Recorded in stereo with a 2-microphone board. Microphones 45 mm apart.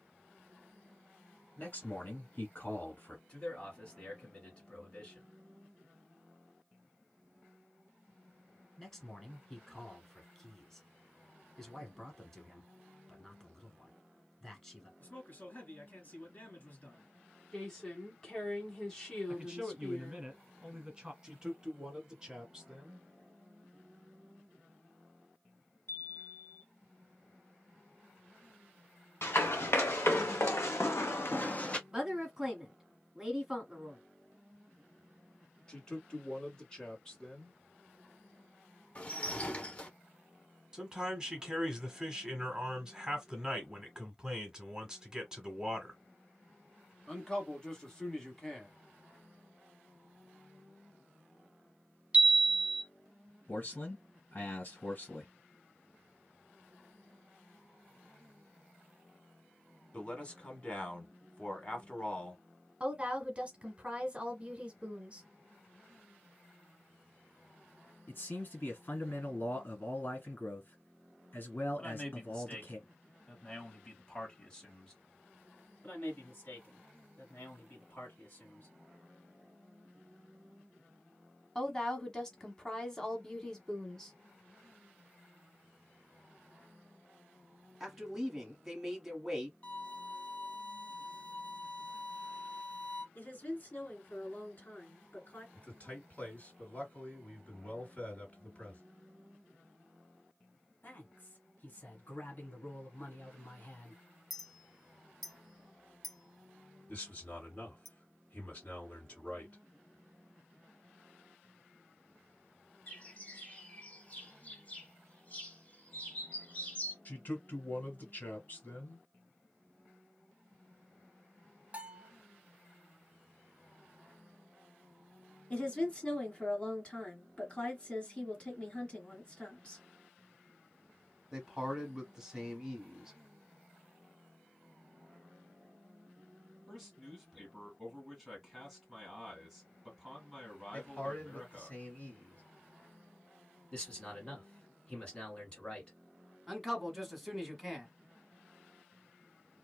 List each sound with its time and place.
1.6 s a man speaking: 45° left (ahead or behind), 1.4 m
3.3 s a man speaking: 25° left (ahead or behind), 1.8 m
8.8 s a man speaking: 10° left (ahead or behind), 1.3 m
15.0 s a man speaking: 40° left (ahead or behind), 2 m
17.5 s a woman speaking: 15° left (ahead or behind), 1.2 m
19.3 s a man speaking: 20° right (ahead or behind), 1.1 m
21.2 s a man speaking: 15° right (ahead or behind), 1.1 m
25.9 s a chime: 60° left (ahead or behind), 1.4 m
29.2 s running footsteps: 70° left (ahead or behind), 1.4 m; by 31.8 s 25° left (ahead or behind), 0.5 m
31.9 s a woman speaking: 10° right (ahead or behind), 1.6 m
35.7 s a man speaking: 20° left (ahead or behind), 1.4 m
39.0 s dishes clattering: 30° left (ahead or behind), 0.8 m
40.7 s a man speaking: 15° right (ahead or behind), 1.3 m
47.1 s a man speaking: 15° left (ahead or behind), 1.0 m
52.1 s a chime: 25° right (ahead or behind), 0.9 m
53.5 s a man speaking: 40° left (ahead or behind), 2 m
59.9 s a man speaking: 30° left (ahead or behind), 1.1 m
62.8 s a woman speaking: 25° right (ahead or behind), 1.1 m
68.1 s a man speaking: 50° left (ahead or behind), 1.8 m
71.8 s a man speaking: 20° left (ahead or behind), 1.9 m
75.8 s a man speaking: 40° left (ahead or behind), 1.6 m
81.5 s a woman speaking: 15° left (ahead or behind), 1.1 m
87.8 s a woman speaking: 5° right (ahead or behind), 1.5 m
89.6 s a violin: 30° left (ahead or behind), 0.7 m
93.2 s a woman speaking: 45° left (ahead or behind), 2 m
95.5 s a man speaking: 35° left (ahead or behind), 2.5 m
100.8 s a man speaking: 45° left (ahead or behind), 1.6 m
104.3 s a clink: 5° left (ahead or behind), 0.9 m
106.9 s a man speaking: 30° left (ahead or behind), 2 m
112.9 s a bird: 35° left (ahead or behind), 2 m
117.0 s a man speaking: 45° left (ahead or behind), 1.7 m
121.7 s a bell: 30° right (ahead or behind), 0.5 m
125.5 s a woman speaking: 30° left (ahead or behind), 1.8 m
131.3 s a man speaking: 10° right (ahead or behind), 1.4 m
136.7 s a man speaking: centre (ahead or behind), 2 m
140.7 s a man speaking: 40° left (ahead or behind), 2 m
143.7 s a man speaking: 25° left (ahead or behind), 1.8 m
146.5 s a man speaking: centre (ahead or behind), 1.1 m